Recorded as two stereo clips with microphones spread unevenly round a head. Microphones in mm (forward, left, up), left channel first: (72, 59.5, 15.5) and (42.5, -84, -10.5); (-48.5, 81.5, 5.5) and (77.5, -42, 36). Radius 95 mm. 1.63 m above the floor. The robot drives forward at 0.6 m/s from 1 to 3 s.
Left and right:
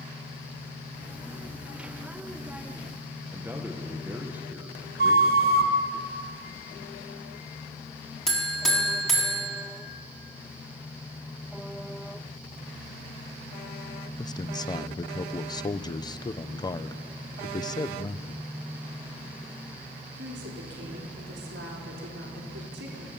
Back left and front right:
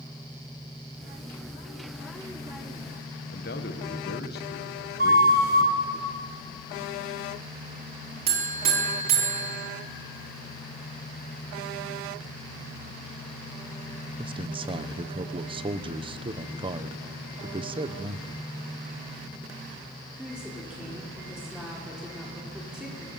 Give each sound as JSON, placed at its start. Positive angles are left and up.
{"t": 3.3, "sound": "a man speaking", "azimuth_deg": 175, "distance_m": 1.4}
{"t": 5.0, "sound": "a flute", "azimuth_deg": -90, "distance_m": 1.8}
{"t": 8.3, "sound": "a buzzer", "azimuth_deg": -10, "distance_m": 4.5}
{"t": 14.2, "sound": "a man speaking", "azimuth_deg": 15, "distance_m": 1.0}
{"t": 20.2, "sound": "a woman speaking", "azimuth_deg": -130, "distance_m": 4.0}